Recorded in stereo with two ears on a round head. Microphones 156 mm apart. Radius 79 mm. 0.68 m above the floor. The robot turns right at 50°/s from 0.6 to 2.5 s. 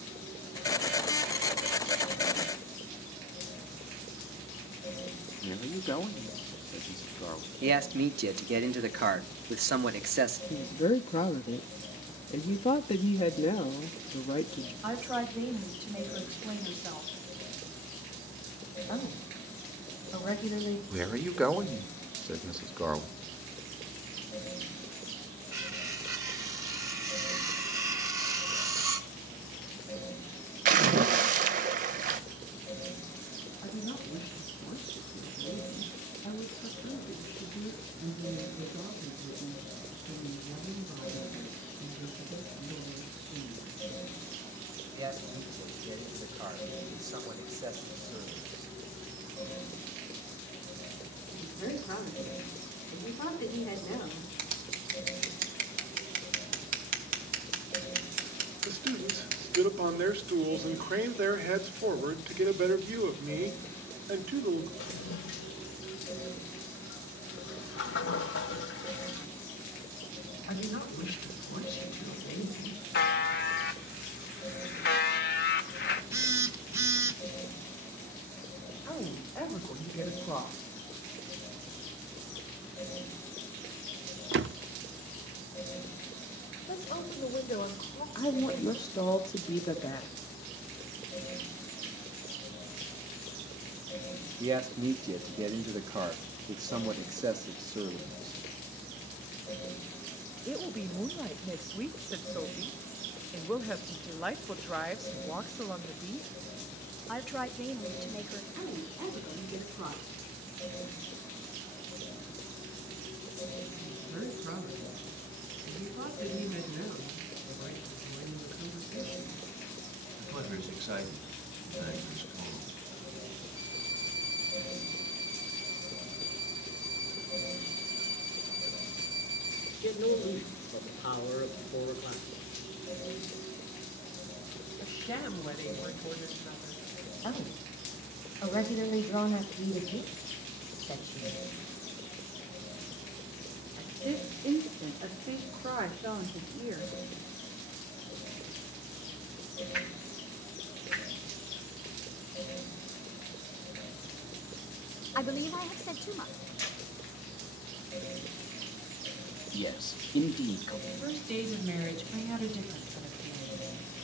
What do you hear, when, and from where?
5.4 s a man speaking: 20° left (ahead or behind), 1.0 m
7.6 s a man speaking: 60° right (ahead or behind), 1.0 m
10.5 s a woman speaking: 35° left (ahead or behind), 0.5 m
14.8 s a woman speaking: 10° right (ahead or behind), 4.5 m
18.9 s a woman speaking: 20° left (ahead or behind), 4.5 m
20.9 s a man speaking: 5° right (ahead or behind), 1.1 m
25.5 s cutlery clinking: 20° right (ahead or behind), 1.0 m
30.6 s a splash: 45° right (ahead or behind), 0.6 m
33.6 s a woman speaking: 15° left (ahead or behind), 6 m
38.0 s a woman speaking: 20° right (ahead or behind), 7 m
44.9 s a man speaking: 20° right (ahead or behind), 3 m
51.3 s a woman speaking: 15° left (ahead or behind), 6.5 m
54.4 s scissors: 50° right (ahead or behind), 2 m
58.6 s a man speaking: 60° right (ahead or behind), 1.9 m
64.8 s a toilet flushing: 75° left (ahead or behind), 0.7 m
70.5 s a woman speaking: 55° left (ahead or behind), 4 m
72.9 s a buzzer: 60° left (ahead or behind), 1.1 m
76.1 s a phone buzzing: 15° right (ahead or behind), 1.0 m
78.8 s a woman speaking: 5° left (ahead or behind), 2.5 m
84.3 s a door slam: 75° right (ahead or behind), 0.8 m
86.7 s a woman speaking: 30° left (ahead or behind), 2.5 m
88.2 s a woman speaking: 20° left (ahead or behind), 1.1 m
94.4 s a man speaking: 20° right (ahead or behind), 0.8 m
100.5 s a woman speaking: centre (ahead or behind), 0.7 m
107.1 s a woman speaking: centre (ahead or behind), 0.9 m
108.5 s a woman speaking: 15° right (ahead or behind), 9 m
113.8 s a woman speaking: 50° right (ahead or behind), 5.5 m
120.2 s a man speaking: 55° right (ahead or behind), 4 m
123.5 s a violin: 20° right (ahead or behind), 7.5 m
129.8 s a man speaking: 65° left (ahead or behind), 1.9 m
134.8 s a woman speaking: 20° left (ahead or behind), 3.5 m
137.2 s a woman speaking: 20° left (ahead or behind), 3 m
143.8 s a woman speaking: 30° right (ahead or behind), 1.9 m
149.7 s a whoosh: 5° right (ahead or behind), 5.5 m
155.2 s a woman speaking: 15° left (ahead or behind), 0.6 m
156.5 s tearing paper: 20° left (ahead or behind), 2 m
159.5 s a man speaking: 25° left (ahead or behind), 1.1 m
160.9 s a woman speaking: 5° right (ahead or behind), 4.5 m